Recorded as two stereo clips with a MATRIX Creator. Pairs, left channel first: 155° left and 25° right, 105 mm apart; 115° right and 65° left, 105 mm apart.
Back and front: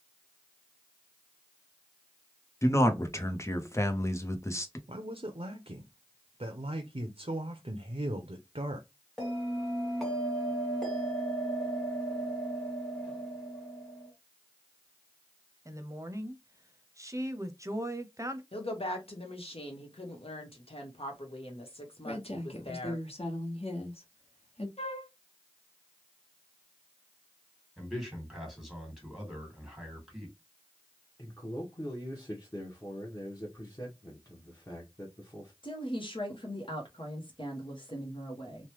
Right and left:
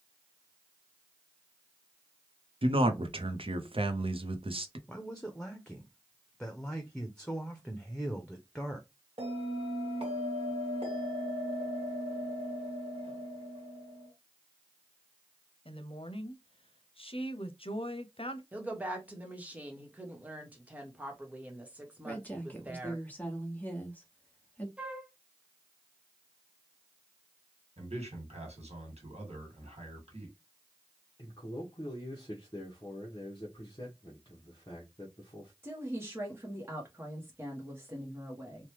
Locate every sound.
2.6 s a man speaking: 95° left, 0.7 m
4.9 s a man speaking: 30° right, 0.5 m
9.2 s a bell: 70° left, 1.3 m
15.7 s a woman speaking: 85° right, 0.6 m
18.5 s a woman speaking: 145° left, 1.1 m
22.1 s a woman speaking: 175° left, 1.1 m
24.8 s a flute: 145° left, 0.5 m
27.8 s a man speaking: 60° left, 1.6 m
31.2 s a man speaking: 155° right, 0.8 m
35.6 s a woman speaking: 135° left, 0.8 m